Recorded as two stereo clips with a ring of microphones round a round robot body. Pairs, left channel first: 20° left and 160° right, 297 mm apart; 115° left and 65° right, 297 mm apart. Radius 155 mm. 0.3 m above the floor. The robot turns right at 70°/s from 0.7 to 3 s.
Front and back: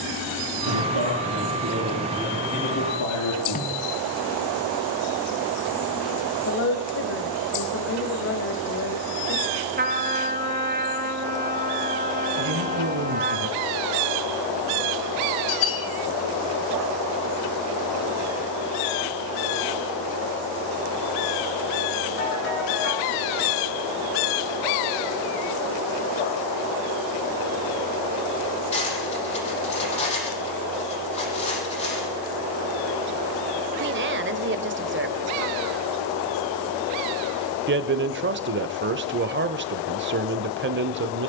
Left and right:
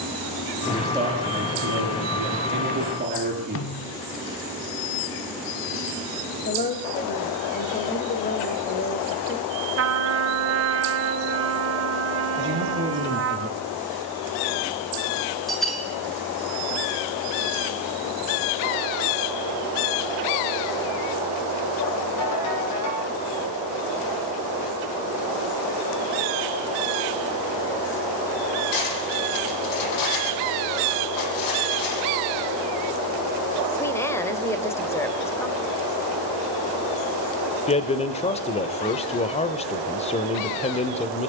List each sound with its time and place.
0.7 s a man speaking: 165° right, 5 m; by 3.7 s 5° right, 5 m
3.5 s a snare drum: 80° left, 1.3 m
6.5 s a woman speaking: 55° left, 1.9 m
9.8 s a trumpet: 100° right, 2 m
12.4 s a man speaking: 140° right, 3 m
15.5 s a bell: 25° left, 5.5 m
22.2 s a ringtone: 75° left, 8 m
28.7 s cutlery clinking: 95° left, 7 m
33.8 s a woman speaking: 170° right, 1.5 m
37.7 s a man speaking: 170° left, 1.1 m